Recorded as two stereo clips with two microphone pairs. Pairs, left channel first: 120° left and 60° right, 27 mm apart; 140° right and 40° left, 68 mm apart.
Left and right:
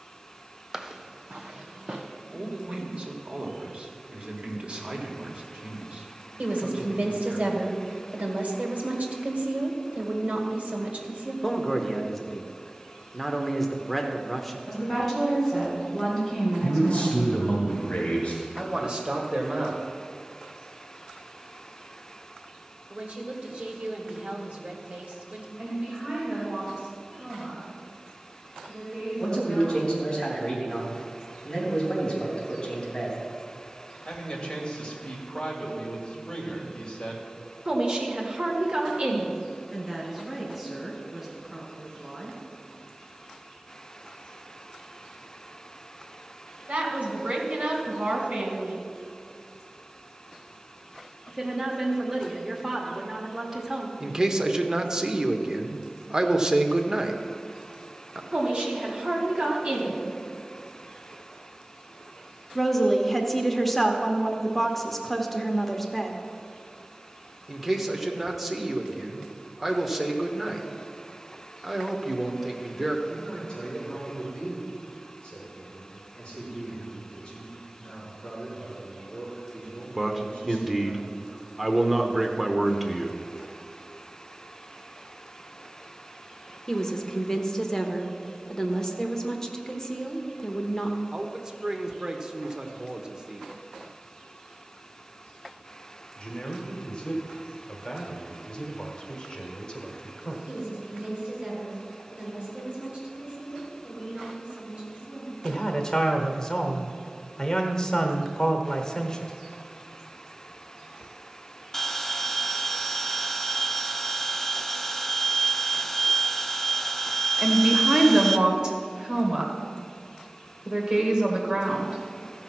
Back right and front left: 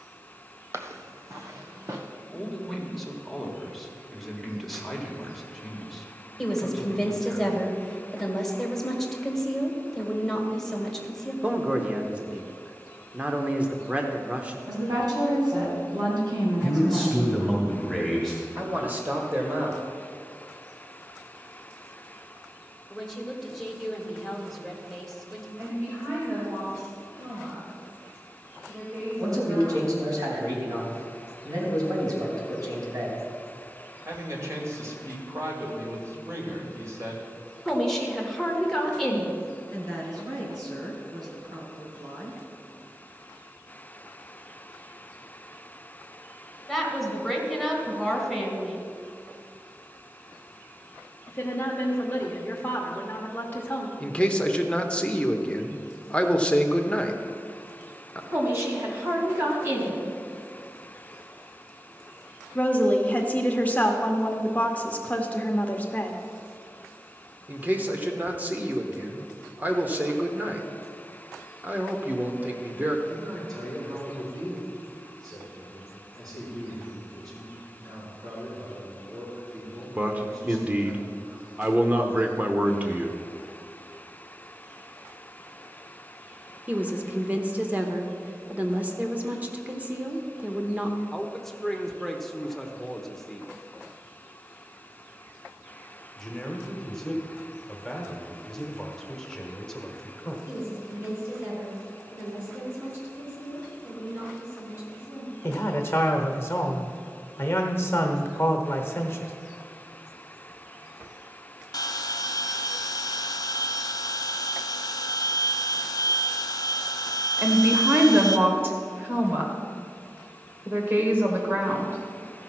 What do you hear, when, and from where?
0.7 s footsteps: 5° left, 0.7 m; by 2.0 s straight ahead, 1.8 m
2.3 s a man speaking: 55° right, 1.6 m
6.4 s a woman speaking: 55° right, 1.7 m
11.4 s a man speaking: 40° left, 0.7 m
14.7 s a woman speaking: 40° left, 4 m
16.6 s a man speaking: 125° left, 1.8 m
18.6 s a man speaking: 15° right, 1.7 m
22.9 s a woman speaking: 50° right, 1.8 m
25.6 s a woman speaking: 5° right, 2.5 m
29.2 s a man speaking: 65° left, 3.5 m
34.0 s a man speaking: 70° left, 2 m
37.6 s a woman speaking: 60° right, 1.5 m
39.7 s a woman speaking: 25° left, 4 m
46.7 s a woman speaking: 50° right, 2 m
51.3 s a woman speaking: 125° right, 1.1 m
54.0 s a man speaking: 85° right, 0.8 m
58.3 s a woman speaking: 10° right, 2.5 m
62.5 s a woman speaking: 160° right, 0.9 m
67.5 s a man speaking: 15° left, 1.0 m
73.1 s a man speaking: 65° left, 4.5 m
80.0 s a man speaking: 15° left, 0.8 m
86.7 s a woman speaking: 75° left, 1.0 m
91.1 s a man speaking: 60° right, 0.9 m
96.2 s a man speaking: 140° left, 1.5 m
100.5 s a woman speaking: 10° right, 4 m
105.4 s a man speaking: straight behind, 1.0 m
111.7 s a bell: 155° right, 0.5 m
117.4 s a woman speaking: 10° right, 1.6 m